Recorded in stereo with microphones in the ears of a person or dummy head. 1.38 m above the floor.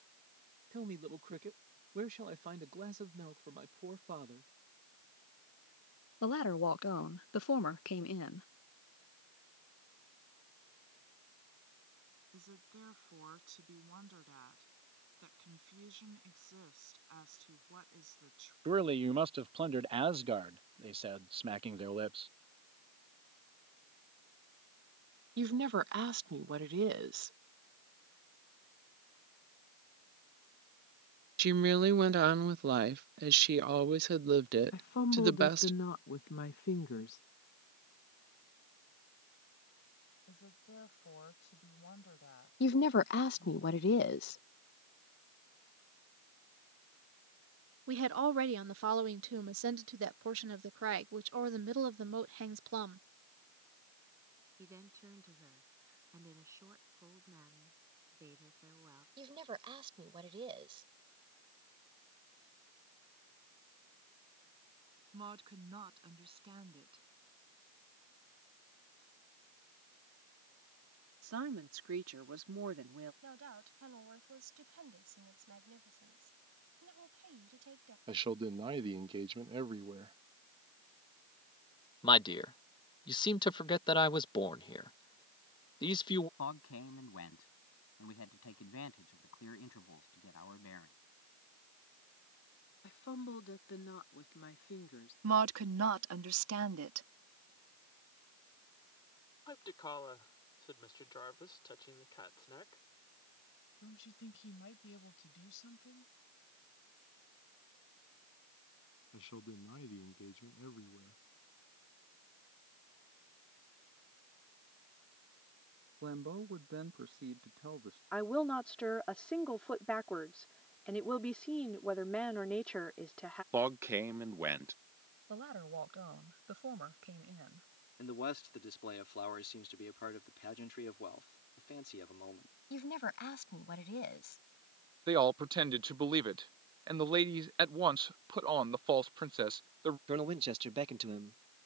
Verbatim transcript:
Tell me, little cricket, where shall I find a glass of milk for my poor father?" The latter walked on, the former came in. Is it therefore to be wondered at that confusion exists as to what is the truth? "Surely you must have plundered Asgard," they said, smacking their lips. "You've never asked me what it is." She merely went on with life as she always had lived it, I to the best. The knot with my fingers. Is it therefore to be wondered at? You've never asked me what it is. We had already on the following tomb ascended to that portion of the crag which o'er the middle of the moat hangs plumb. He then turned to her, and in a short, cold manner bade her farewell. You've never asked me what it is. Maud could not understand it. Simon Screecher was more than willing. No doubt Kenilworth was stupendous in its magnificence, and it will pay you to take down. I shall deny the engagement everywhere. My dear, you seem to forget that I was born here. These few... Fog came and went, and we had to take advantage of the clear intervals to get our bearings. I fumbled at the knot with my fingers. Maud could not understand it. "Pipe to Colin," said Mister Jarvis, touching the cat's neck. "Don't you think he might be able to do something?" I shall deny the engagement everywhere. Flambeau would then proceed to tell the story. I will not stir a single foot backwards, and it will be seen whether man or nature is to have... Fog came and went. The latter walked on, the former came in. In the West, the display of flowers seems to be a part of the pageantry of wealth, the fancy of a moment. You've never asked me what it is. They all pretended to believe it, and the ladies at once put on the false princess. The Colonel Winchester beckoned to him,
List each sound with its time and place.
0.7 s a man speaking: 45° right (ahead or behind)
6.2 s a woman speaking: 75° left (ahead or behind)
12.3 s a woman speaking: 65° right (ahead or behind)
18.6 s a man speaking: 25° right (ahead or behind)
25.4 s a woman speaking: 60° right (ahead or behind)
31.4 s a woman speaking: 55° right (ahead or behind)
34.7 s a woman speaking: 60° left (ahead or behind)
40.3 s a woman speaking: 60° left (ahead or behind)
42.6 s a woman speaking: 60° left (ahead or behind)
47.9 s a woman speaking: 65° right (ahead or behind)
54.6 s a woman speaking: 15° right (ahead or behind)
59.2 s a woman speaking: 30° right (ahead or behind)
65.1 s a woman speaking: 25° right (ahead or behind)
71.2 s a woman speaking: 80° right
73.2 s a woman speaking: 85° right
78.1 s a man speaking: 30° right (ahead or behind)
82.0 s a man speaking: 25° left (ahead or behind)
86.4 s a man speaking: 80° left
92.8 s a woman speaking: 60° left (ahead or behind)
95.2 s a woman speaking: 90° right
99.5 s a woman speaking: 25° left (ahead or behind)
103.8 s a woman speaking: 70° left (ahead or behind)
109.1 s a man speaking: 75° left (ahead or behind)
116.0 s a man speaking: 55° right (ahead or behind)
118.1 s a woman speaking: 5° left (ahead or behind)
123.5 s a man speaking: 15° right (ahead or behind)
125.3 s a woman speaking: 65° right (ahead or behind)
128.0 s a man speaking: 55° left (ahead or behind)
132.7 s a woman speaking: 55° left (ahead or behind)
135.1 s a man speaking: 25° right (ahead or behind)
140.1 s a man speaking: 35° right (ahead or behind)